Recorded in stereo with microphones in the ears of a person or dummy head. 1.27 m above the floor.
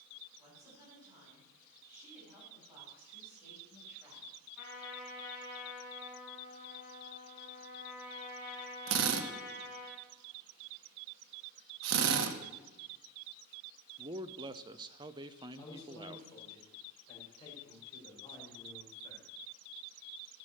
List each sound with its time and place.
0.4 s a woman speaking: 10° right (ahead or behind), 8 m; by 4.3 s 5° right (ahead or behind), 5.5 m
4.6 s a trumpet: 5° right (ahead or behind), 8.5 m
8.9 s a drill: 80° right, 1.3 m
14.0 s a man speaking: 20° right (ahead or behind), 0.5 m
15.6 s a man speaking: 30° left (ahead or behind), 4 m